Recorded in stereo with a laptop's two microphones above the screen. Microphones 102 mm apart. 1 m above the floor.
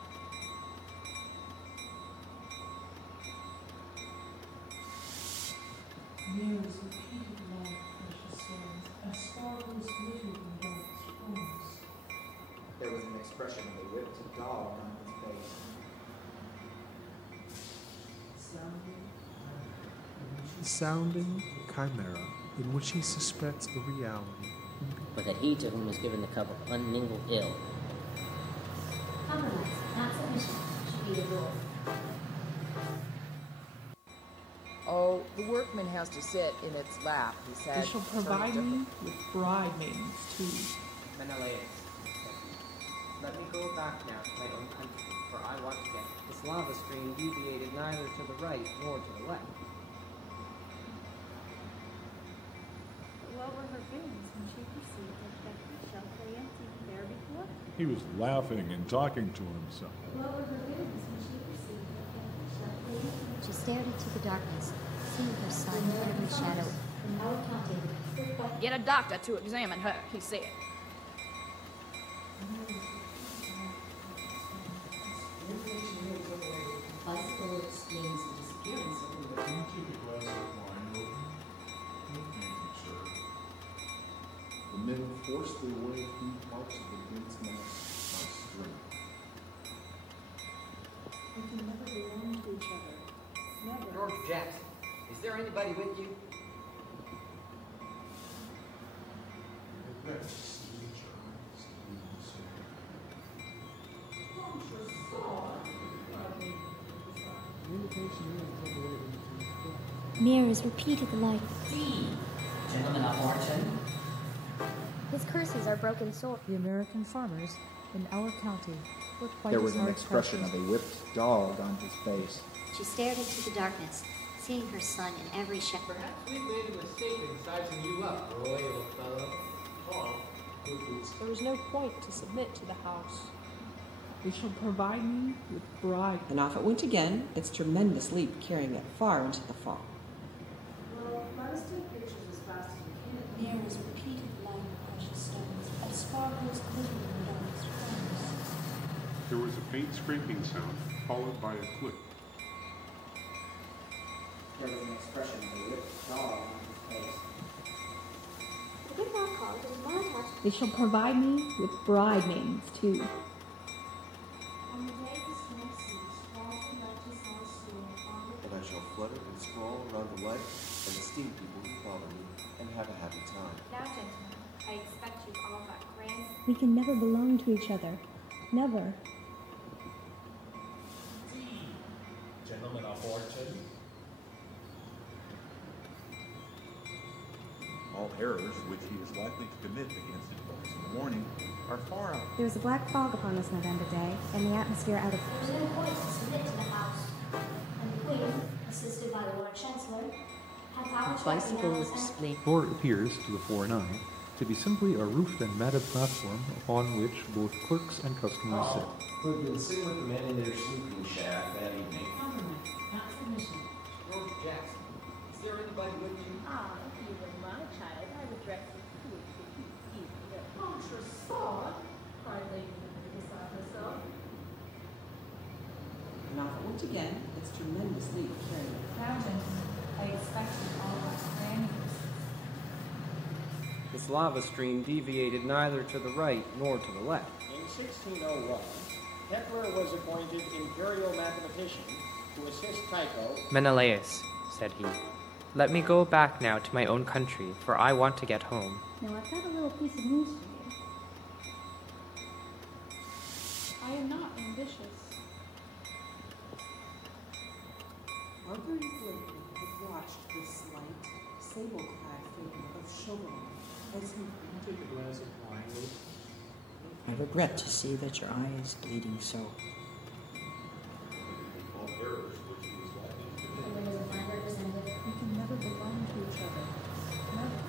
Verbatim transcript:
Mirrors repeated light precious stones, as sparkles glittered in dark spoons. There was an expression of a whipped dog on his face. Sounding chimera in which he suspects a reality. But that he to whom is given the cup of unmingled ill. Compromise, not submission, should be the rule. Oh, the workman has to sit in its lap, he said. They shall provide me with bride maidens too. Menelaus, let me go back now to my own country, for I want to get. This lava stream deviated neither to the right nor to the left. What were her feelings when she perceived that the shelf lay empty there before? He was laughing and talking to himself. What were her feelings when she perceived that the shelf lay empty? She stared into the darkness, seeing her son in every shadow. Get a doctor to examine her, he said. Possible explains the disappearance of the Can you take a glass of wine over? Thank you, sir. The men forced their way through parts of the dense mass by strength. We can never belong to each other. Never. George Jackson, is there anybody with you? Mirrors repeated the light. See, gentlemen of fortune. His curses are broken sword. The American farmers in our county were quite. There was an expression of a whipped dog on his face. She stared into the darkness, seeing her son in every shadow. Perhaps we've made a mistake in sizing you up, Roy, old fellow. Oh, there was no point to submit to the house. They shall provide me with bride. And off it went again, its tremendous leap carrying it far into the fall. Well, let us take pictures as fast as we can. Mirrors repeated light precious stones, as sparkles glittering in dark spoons. There was a faint scraping sound, followed by a click. There was an expression of a whipped dog on his face. The good dog called is montage. They shall provide me with bride names too. On the day the snow ceased, Walter left his house door on the But I shall flutter and sprawl around the light and esteem people who follow me and have a happy time. Now, gentlemen, I expect you've all got grand. We can never belong to each other. Never. See, gentlemen of fortune. All errors which he is likely to commit against advice and warning are far out. There was a black fog upon this November day, and the atmosphere out of... There was no point to submit to the House, and the Queen, assisted by the Lord Chancellor, had power to... Bicycle explain... Or appears, to the foreign eye, to be simply a roofed and matted platform upon which both clerks and customers oh, sit. Who had been sitting with the men in their sleeping shaft that evening. Compromise, not submission. George Jackson, is there anybody with you? Ah, if you were my child, I would dress you food to keep you. Contresaw, cried Lady beside herself. And off it went again, its tremendous leap carrying it. Now, gentlemen, I expect you all our grand news. This lava stream deviated neither to the right nor to the left. In sixteen oh one, Kepler was appointed imperial mathematician to assist Tycho. Menelaus, said he, let me go back now to my own country, for I want to get home. Now, I've got a little piece of news for you. I am not ambitious. Arthur Euclid had watched this slight, sable-clad figure of Chauvelin as he... Can you take a glass of wine, Luke? I regret to see that your eye is bleeding so. All errors which he is likely to commit. We can never belong to each other. Never.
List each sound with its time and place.
6.2 s a woman speaking: 65° left (ahead or behind), 7 m
12.8 s a man speaking: 45° left (ahead or behind), 2.5 m
18.3 s a man speaking: 80° left, 8.5 m
20.6 s a man speaking: centre (ahead or behind), 0.7 m
25.2 s a man speaking: 45° right (ahead or behind), 1.2 m
29.3 s a woman speaking: 45° left (ahead or behind), 7 m
34.9 s a woman speaking: 35° left (ahead or behind), 0.7 m
37.8 s a woman speaking: 55° right (ahead or behind), 0.9 m
41.1 s a man speaking: 40° right (ahead or behind), 1.8 m
46.3 s a man speaking: 30° right (ahead or behind), 0.9 m
53.2 s a woman speaking: 20° left (ahead or behind), 2.0 m
57.8 s a man speaking: 5° left (ahead or behind), 0.6 m
60.0 s a woman speaking: 75° left (ahead or behind), 8 m
63.4 s a woman speaking: 35° right (ahead or behind), 1.0 m
65.7 s a woman speaking: 60° left (ahead or behind), 3.5 m
68.5 s a woman speaking: 5° right (ahead or behind), 0.8 m
72.4 s a woman speaking: 35° left (ahead or behind), 4.5 m
75.4 s a man speaking: 40° left (ahead or behind), 5 m
76.9 s a woman speaking: 60° left (ahead or behind), 7.5 m
79.5 s a man speaking: 55° left (ahead or behind), 9.5 m
84.7 s a man speaking: 60° right (ahead or behind), 1.9 m
91.3 s a woman speaking: 60° right (ahead or behind), 2.5 m
93.9 s a man speaking: 15° right (ahead or behind), 3.5 m
99.7 s a man speaking: 75° left (ahead or behind), 7 m
104.3 s a woman speaking: 80° left, 4 m
107.6 s a man speaking: 45° left (ahead or behind), 1.1 m
110.2 s a woman speaking: 75° right (ahead or behind), 0.6 m
111.7 s a man speaking: 75° left (ahead or behind), 8 m
115.1 s a woman speaking: 35° left (ahead or behind), 0.5 m
116.5 s a woman speaking: 30° right (ahead or behind), 0.5 m
119.5 s a man speaking: 50° left (ahead or behind), 0.9 m
122.7 s a woman speaking: 5° right (ahead or behind), 2 m
125.9 s a man speaking: 15° right (ahead or behind), 4 m
129.8 s a man speaking: 80° left, 4.5 m
131.2 s a woman speaking: 65° right (ahead or behind), 1.1 m
134.2 s a woman speaking: 50° left (ahead or behind), 0.8 m
136.3 s a woman speaking: 65° right (ahead or behind), 1.1 m
140.9 s a woman speaking: 35° left (ahead or behind), 8 m
143.3 s a woman speaking: 65° right (ahead or behind), 2.5 m
149.3 s a man speaking: 15° left (ahead or behind), 2 m
154.6 s a man speaking: 65° left (ahead or behind), 9 m
158.8 s a woman speaking: 55° right (ahead or behind), 3 m
160.4 s a woman speaking: 55° left (ahead or behind), 0.6 m
164.7 s a woman speaking: 35° left (ahead or behind), 7 m
168.4 s a man speaking: 70° right (ahead or behind), 1.8 m
173.7 s a woman speaking: 10° right (ahead or behind), 4 m
176.5 s a woman speaking: 75° right (ahead or behind), 0.5 m
181.3 s a man speaking: 55° left (ahead or behind), 5 m
187.9 s a man speaking: 30° left (ahead or behind), 1.1 m
192.4 s a woman speaking: 30° right (ahead or behind), 0.8 m
195.3 s a woman speaking: 70° left (ahead or behind), 10 m
201.1 s a woman speaking: 10° left (ahead or behind), 0.8 m
202.4 s a man speaking: 15° right (ahead or behind), 0.8 m
208.5 s a man speaking: 20° left (ahead or behind), 4.5 m
212.2 s a woman speaking: 65° left (ahead or behind), 6 m
214.1 s a man speaking: 85° left, 4 m
216.4 s a woman speaking: 10° right (ahead or behind), 1.9 m
220.6 s a woman speaking: 40° left (ahead or behind), 4.5 m
226.3 s a woman speaking: 55° left (ahead or behind), 2 m
229.0 s a woman speaking: 40° left (ahead or behind), 6 m
233.9 s a man speaking: 20° right (ahead or behind), 0.9 m
237.5 s a man speaking: 65° left (ahead or behind), 2 m
243.5 s a man speaking: centre (ahead or behind), 0.5 m
249.0 s a woman speaking: 20° left (ahead or behind), 1.5 m
253.8 s a woman speaking: 75° left (ahead or behind), 2 m
258.4 s a woman speaking: 35° left (ahead or behind), 2.5 m
264.4 s a man speaking: 35° right (ahead or behind), 2.5 m
267.1 s a man speaking: 75° left (ahead or behind), 0.8 m
271.7 s a man speaking: 75° left (ahead or behind), 3.5 m
273.6 s a woman speaking: 50° left (ahead or behind), 4.5 m
275.1 s a woman speaking: 30° left (ahead or behind), 2 m